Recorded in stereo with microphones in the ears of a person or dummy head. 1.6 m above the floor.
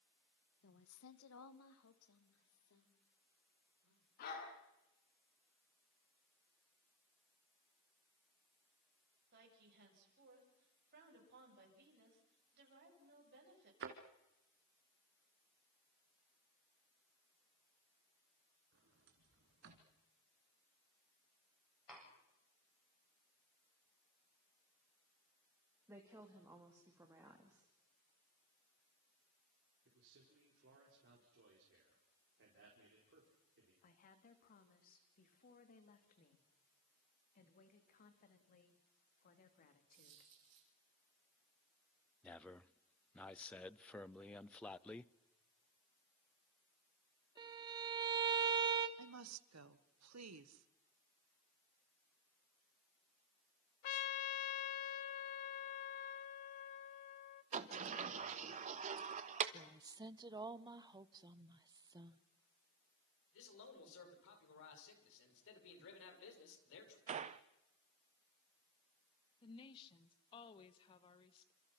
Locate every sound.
0.6 s a woman speaking: 60° left (ahead or behind), 1.2 m; by 4.1 s 80° left, 6 m
4.2 s a dog barking: 50° left (ahead or behind), 8 m
9.3 s a woman speaking: 55° right (ahead or behind), 8 m
13.8 s a thud: 50° right (ahead or behind), 2.5 m
18.7 s a sliding door: 55° right (ahead or behind), 3 m
21.9 s tapping: centre (ahead or behind), 8 m
25.9 s a woman speaking: 10° right (ahead or behind), 2.5 m
29.9 s a man speaking: 65° right (ahead or behind), 5 m
33.8 s a woman speaking: 45° left (ahead or behind), 3 m
39.9 s a dropped coin: 45° right (ahead or behind), 7 m
42.2 s a man speaking: 5° left (ahead or behind), 0.7 m
47.4 s a violin: 25° right (ahead or behind), 1.3 m
49.0 s a woman speaking: 85° right, 1.6 m
53.8 s a trumpet: 35° left (ahead or behind), 0.8 m
57.5 s a sliding door: 40° right (ahead or behind), 1.5 m
59.5 s a woman speaking: 20° right (ahead or behind), 1.0 m
63.3 s a man speaking: 70° left (ahead or behind), 6.5 m
67.1 s a gunshot: 35° right (ahead or behind), 0.8 m
69.4 s a woman speaking: 25° left (ahead or behind), 1.7 m